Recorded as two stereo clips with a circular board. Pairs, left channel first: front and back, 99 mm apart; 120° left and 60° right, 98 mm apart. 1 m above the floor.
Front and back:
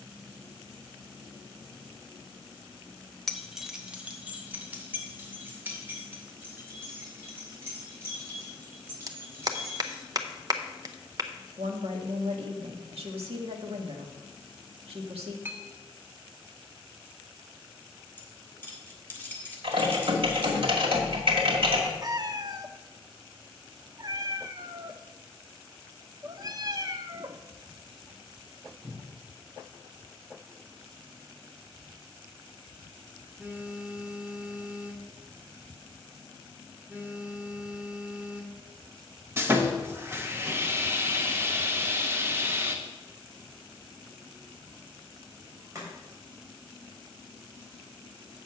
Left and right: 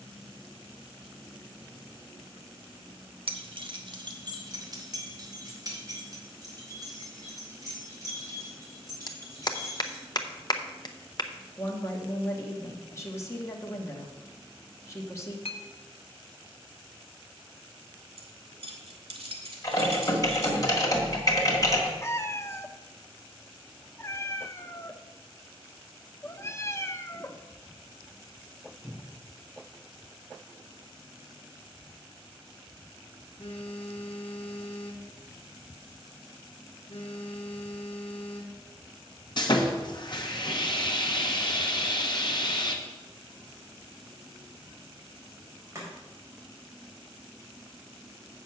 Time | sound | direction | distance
3.3 | keys jangling | 85° right | 0.7 m
9.1 | a clap | 145° left | 0.7 m
11.6 | a woman speaking | straight behind | 1.5 m
15.4 | a clink | 115° left | 0.9 m
18.2 | keys jangling | 70° right | 1.8 m
19.6 | typing on a keyboard | 170° left | 1.9 m
22.0 | a cat meowing | 170° left | 0.5 m
28.8 | a cupboard door | 165° right | 1.8 m
33.4 | a phone buzzing | 110° left | 1.2 m
39.4 | sawing | 125° left | 1.0 m
45.8 | chopping | 120° right | 4 m